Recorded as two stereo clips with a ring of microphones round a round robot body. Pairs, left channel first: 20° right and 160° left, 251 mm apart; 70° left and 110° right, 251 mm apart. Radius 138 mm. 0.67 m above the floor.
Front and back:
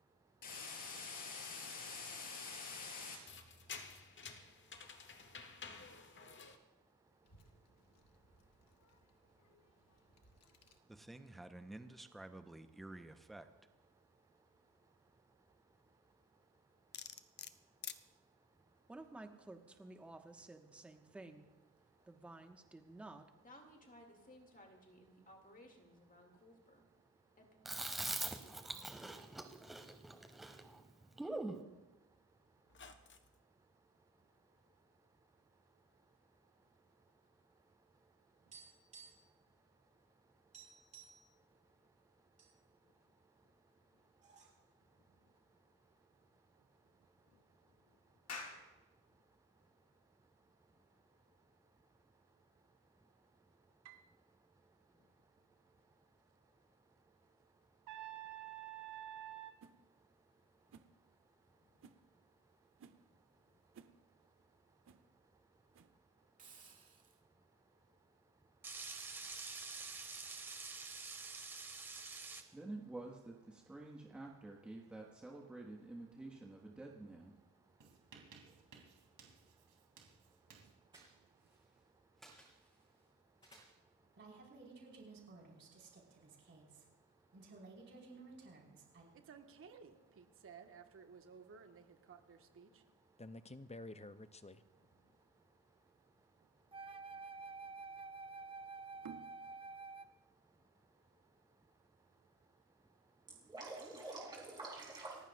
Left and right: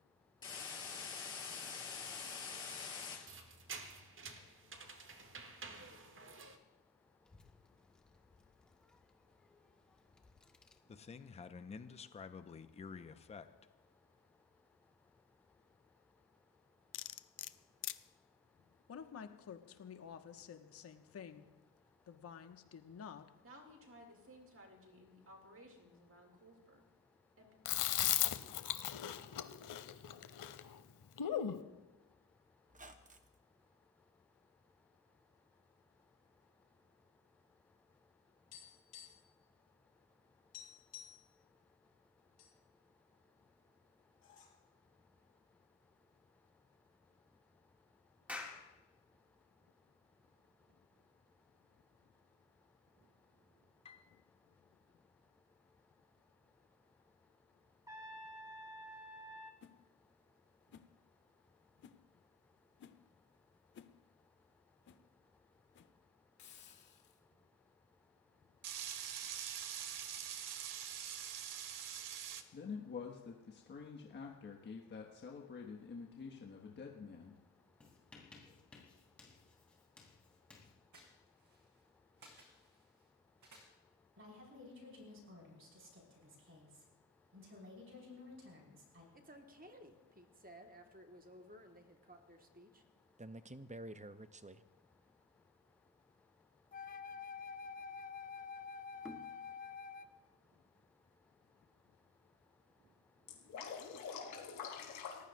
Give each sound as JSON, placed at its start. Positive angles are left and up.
{"t": 0.4, "sound": "a hiss", "azimuth_deg": -5, "distance_m": 3.0}
{"t": 3.3, "sound": "a squeak", "azimuth_deg": -70, "distance_m": 1.0}
{"t": 7.2, "sound": "a child speaking", "azimuth_deg": -20, "distance_m": 1.4}
{"t": 10.9, "sound": "a man speaking", "azimuth_deg": 65, "distance_m": 0.8}
{"t": 16.9, "sound": "cutlery clinking", "azimuth_deg": 25, "distance_m": 0.6}
{"t": 18.9, "sound": "a woman speaking", "azimuth_deg": 75, "distance_m": 1.3}
{"t": 23.4, "sound": "a woman speaking", "azimuth_deg": -80, "distance_m": 2.5}
{"t": 27.6, "sound": "chewing", "azimuth_deg": 70, "distance_m": 0.7}
{"t": 32.7, "sound": "a squeak", "azimuth_deg": -55, "distance_m": 0.9}
{"t": 38.5, "sound": "tapping", "azimuth_deg": 95, "distance_m": 6.5}
{"t": 44.2, "sound": "a squeak", "azimuth_deg": 110, "distance_m": 4.0}
{"t": 48.3, "sound": "a clap", "azimuth_deg": -30, "distance_m": 1.9}
{"t": 53.9, "sound": "a piano", "azimuth_deg": 135, "distance_m": 1.1}
{"t": 57.9, "sound": "a trumpet", "azimuth_deg": 170, "distance_m": 1.5}
{"t": 59.6, "sound": "a whoosh", "azimuth_deg": 115, "distance_m": 0.7}
{"t": 66.4, "sound": "a hiss", "azimuth_deg": 105, "distance_m": 1.9}
{"t": 68.6, "sound": "frying", "azimuth_deg": -120, "distance_m": 0.8}
{"t": 72.5, "sound": "a man speaking", "azimuth_deg": 75, "distance_m": 1.4}
{"t": 77.8, "sound": "writing", "azimuth_deg": 155, "distance_m": 3.0}
{"t": 80.9, "sound": "footsteps", "azimuth_deg": -130, "distance_m": 3.5}
{"t": 84.2, "sound": "a woman speaking", "azimuth_deg": -155, "distance_m": 5.0}
{"t": 89.1, "sound": "a woman speaking", "azimuth_deg": -170, "distance_m": 1.5}
{"t": 93.2, "sound": "a man speaking", "azimuth_deg": -70, "distance_m": 0.6}
{"t": 96.7, "sound": "a flute", "azimuth_deg": 100, "distance_m": 0.7}
{"t": 99.0, "sound": "knocking", "azimuth_deg": 160, "distance_m": 0.9}
{"t": 103.3, "sound": "dripping", "azimuth_deg": 85, "distance_m": 3.0}